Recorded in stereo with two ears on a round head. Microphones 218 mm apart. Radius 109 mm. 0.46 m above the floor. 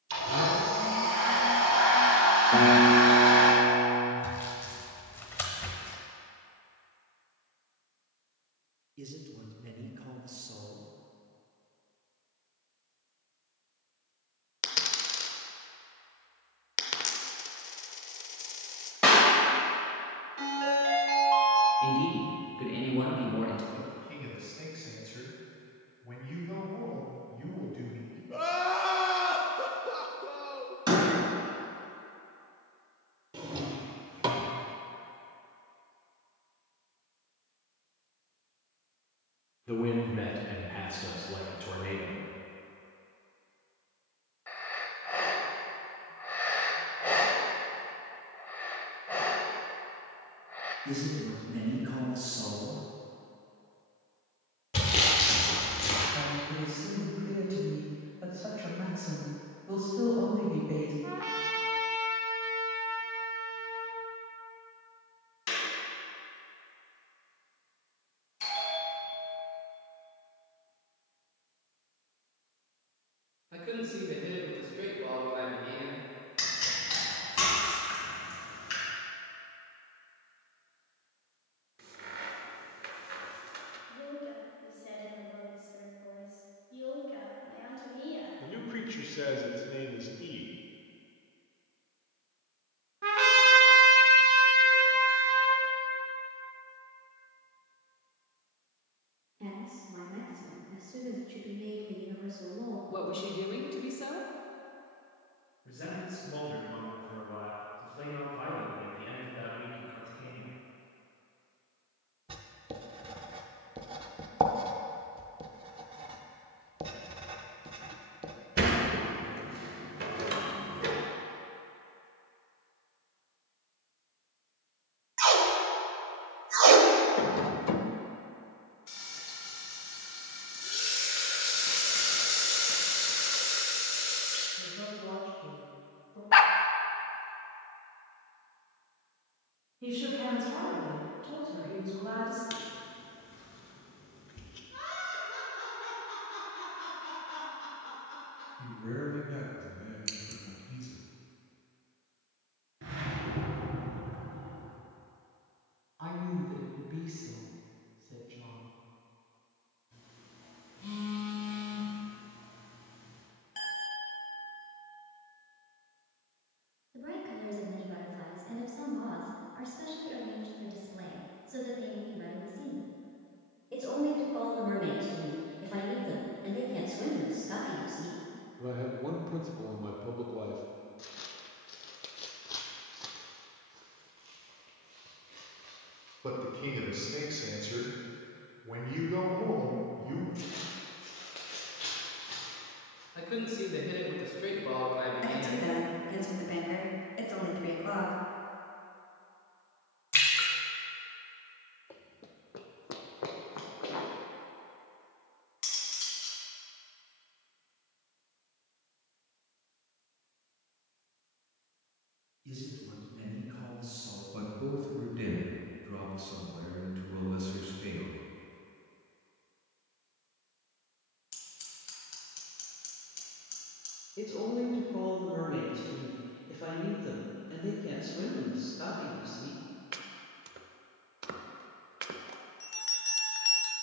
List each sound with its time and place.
0.1 s a blender: 85° right, 3 m
2.5 s a guitar: 10° left (ahead or behind), 1.6 m
4.2 s sawing: 10° left (ahead or behind), 0.8 m
9.0 s a man speaking: 35° right (ahead or behind), 0.8 m
14.6 s a dropped coin: 30° left (ahead or behind), 0.6 m
19.0 s a clap: 5° left (ahead or behind), 2 m
20.4 s a ringtone: 65° right (ahead or behind), 2.5 m
21.8 s a man speaking: 40° left (ahead or behind), 1.7 m
23.7 s a man speaking: 5° left (ahead or behind), 3 m
28.3 s crying: centre (ahead or behind), 0.8 m
30.9 s a door slam: 20° right (ahead or behind), 2.5 m
33.3 s a drawer: 20° right (ahead or behind), 0.6 m
39.7 s a man speaking: 5° left (ahead or behind), 1.3 m
44.5 s breathing: 10° left (ahead or behind), 0.7 m
50.9 s a man speaking: 65° right (ahead or behind), 3 m
54.7 s sawing: 25° left (ahead or behind), 1.5 m
56.1 s a woman speaking: 10° right (ahead or behind), 2.5 m
61.0 s a trumpet: 15° right (ahead or behind), 0.6 m
65.5 s a clap: 70° left (ahead or behind), 2.5 m
68.4 s a bell: 30° left (ahead or behind), 3 m
73.5 s a man speaking: 35° right (ahead or behind), 1.9 m
76.4 s a pop: 70° left (ahead or behind), 3 m
81.8 s a crack: 45° right (ahead or behind), 0.8 m
83.9 s a woman speaking: 60° left (ahead or behind), 1.5 m
88.4 s a man speaking: 55° left (ahead or behind), 1.2 m
93.0 s a trumpet: 45° right (ahead or behind), 1.0 m
99.4 s a woman speaking: 35° right (ahead or behind), 1.1 m
102.9 s a woman speaking: 25° left (ahead or behind), 0.9 m
105.7 s a man speaking: 50° left (ahead or behind), 1.8 m
112.3 s writing: 25° right (ahead or behind), 0.5 m
118.6 s a sliding door: 45° right (ahead or behind), 0.9 m
125.2 s tape being pulled: 75° right (ahead or behind), 0.8 m
127.2 s tapping: 80° left, 0.5 m
128.9 s frying: 80° left, 2 m
134.6 s a woman speaking: 65° left (ahead or behind), 1.8 m
136.3 s a dog barking: 55° left (ahead or behind), 0.5 m
139.8 s a woman speaking: 20° right (ahead or behind), 3 m
142.5 s writing: 50° left (ahead or behind), 1.0 m
144.7 s laughter: 45° left (ahead or behind), 1.7 m
148.6 s a man speaking: 30° left (ahead or behind), 2.5 m
150.1 s scissors: 65° right (ahead or behind), 0.6 m
152.8 s a whoosh: 65° right (ahead or behind), 1.4 m
156.0 s a woman speaking: 60° right (ahead or behind), 2.5 m
159.9 s a phone buzzing: 10° left (ahead or behind), 2.5 m
163.6 s a clink: 35° left (ahead or behind), 1.8 m
166.9 s a woman speaking: 50° right (ahead or behind), 2.5 m
173.7 s a woman speaking: 5° right (ahead or behind), 1.8 m
178.6 s a man speaking: 15° right (ahead or behind), 0.8 m
181.0 s footsteps: 65° left (ahead or behind), 1.0 m; by 186.1 s 40° right (ahead or behind), 2 m
186.2 s a man speaking: 20° right (ahead or behind), 1.6 m
190.3 s footsteps: 30° left (ahead or behind), 1.3 m; by 193.1 s 25° left (ahead or behind), 3 m
193.2 s a man speaking: 60° left (ahead or behind), 1.6 m
195.2 s a woman speaking: 50° left (ahead or behind), 1.9 m
200.1 s a splash: 10° left (ahead or behind), 1.1 m
201.9 s running footsteps: 10° left (ahead or behind), 0.9 m; by 204.1 s 75° left (ahead or behind), 1.8 m
205.6 s cutlery clinking: 70° left (ahead or behind), 2 m
212.4 s a man speaking: 60° right (ahead or behind), 3 m
214.3 s a man speaking: 65° right (ahead or behind), 1.9 m
221.3 s scissors: 75° left (ahead or behind), 1.9 m
224.2 s a woman speaking: 20° left (ahead or behind), 1.3 m
229.9 s chopping: 45° right (ahead or behind), 0.6 m
232.6 s a bell: 45° left (ahead or behind), 0.9 m